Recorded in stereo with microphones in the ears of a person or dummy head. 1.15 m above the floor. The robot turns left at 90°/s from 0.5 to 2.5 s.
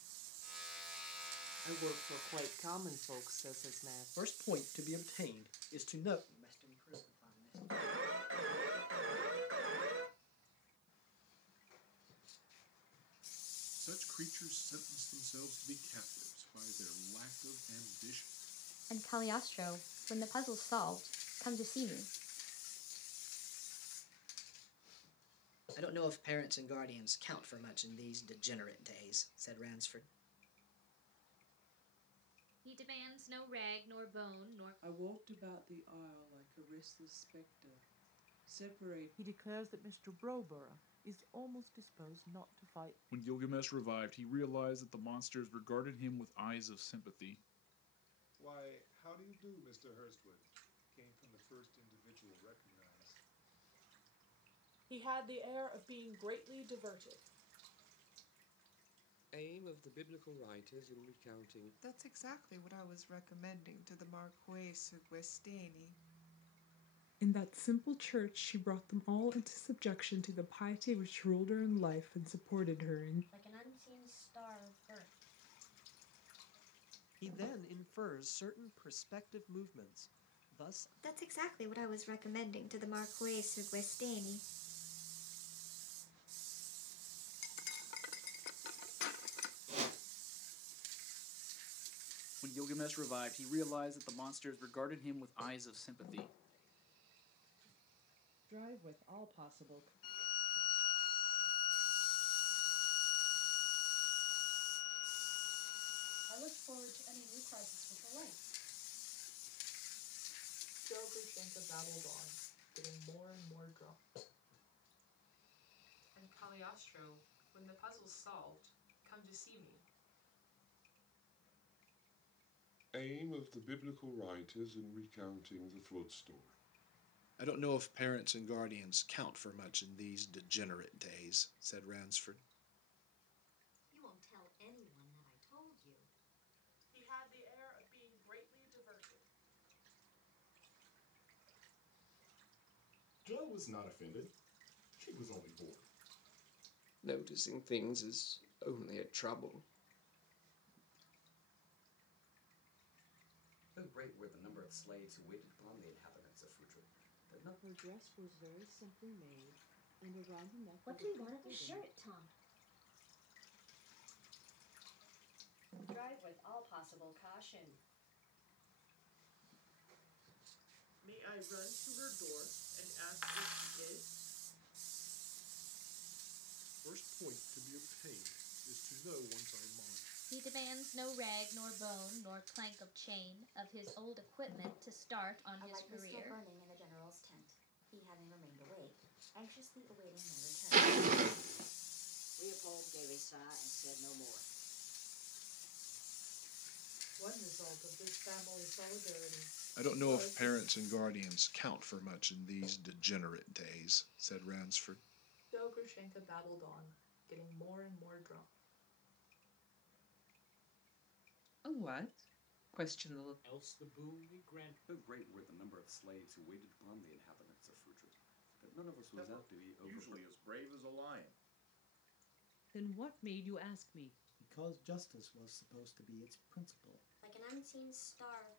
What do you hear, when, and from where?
1.6 s a woman speaking: 80° right, 1.1 m; by 4.1 s 160° right, 1.1 m
4.2 s a man speaking: 60° left (ahead or behind), 1.1 m
6.3 s a man speaking: 5° left (ahead or behind), 5.5 m
7.7 s an alarm: 65° right (ahead or behind), 1.6 m
13.8 s a man speaking: 80° right, 1.2 m
18.9 s a woman speaking: 20° left (ahead or behind), 1.0 m
25.8 s a man speaking: 65° left (ahead or behind), 1.4 m
32.6 s a woman speaking: 65° right (ahead or behind), 1.4 m
34.8 s a woman speaking: 55° right (ahead or behind), 1.7 m
39.2 s a woman speaking: 15° right (ahead or behind), 0.6 m
43.1 s a man speaking: 70° left (ahead or behind), 0.5 m
48.4 s a man speaking: 35° left (ahead or behind), 3.5 m
54.9 s a woman speaking: 25° right (ahead or behind), 1.4 m
59.3 s a man speaking: 50° left (ahead or behind), 1.1 m
61.8 s a woman speaking: 85° left, 1.3 m
67.2 s a woman speaking: 60° left (ahead or behind), 0.6 m
73.3 s a woman speaking: 10° left (ahead or behind), 5.5 m
77.2 s a man speaking: 85° left, 0.8 m
81.0 s a woman speaking: 60° left (ahead or behind), 1.3 m
87.4 s cutlery clinking: 65° left (ahead or behind), 0.7 m
89.7 s a whoosh: 40° right (ahead or behind), 3.5 m
92.4 s a man speaking: centre (ahead or behind), 0.7 m
98.5 s a woman speaking: 40° right (ahead or behind), 0.9 m
100.0 s a violin: 35° left (ahead or behind), 1.2 m
106.3 s a woman speaking: 25° right (ahead or behind), 5 m
110.8 s a woman speaking: 30° left (ahead or behind), 3 m
116.2 s a woman speaking: 75° left (ahead or behind), 6 m
122.9 s a man speaking: 5° left (ahead or behind), 2.5 m
127.4 s a man speaking: 40° left (ahead or behind), 0.7 m
133.9 s a woman speaking: 55° left (ahead or behind), 4 m
136.9 s a woman speaking: 75° left (ahead or behind), 6.5 m
143.2 s a man speaking: 55° left (ahead or behind), 4 m
147.0 s a man speaking: 30° left (ahead or behind), 1.2 m
153.8 s a man speaking: 85° left, 4 m
157.6 s a woman speaking: 35° right (ahead or behind), 1.4 m
160.9 s a woman speaking: 10° right (ahead or behind), 1.9 m
165.9 s a woman speaking: 40° left (ahead or behind), 5 m
171.0 s a woman speaking: 85° right, 2.5 m
173.2 s a dropped coin: 5° right (ahead or behind), 2 m
176.8 s a man speaking: 70° right (ahead or behind), 1.3 m
180.3 s a woman speaking: 20° right (ahead or behind), 1.3 m
185.6 s a woman speaking: 20° right (ahead or behind), 2.5 m
190.7 s a zipper: 45° right (ahead or behind), 1.2 m
192.4 s a man speaking: 75° left (ahead or behind), 2.5 m
197.2 s a woman speaking: 55° left (ahead or behind), 3.5 m
199.8 s a man speaking: 65° left (ahead or behind), 0.9 m
205.5 s a woman speaking: 80° left, 3 m
211.6 s a woman speaking: 5° left (ahead or behind), 1.4 m
213.4 s a man speaking: 60° left (ahead or behind), 4 m
214.9 s a man speaking: 75° left (ahead or behind), 1.7 m
219.2 s a man speaking: 70° right (ahead or behind), 1.5 m
222.7 s a woman speaking: 45° left (ahead or behind), 0.7 m
224.4 s a man speaking: 80° left, 1.2 m
227.2 s a woman speaking: 85° left, 4 m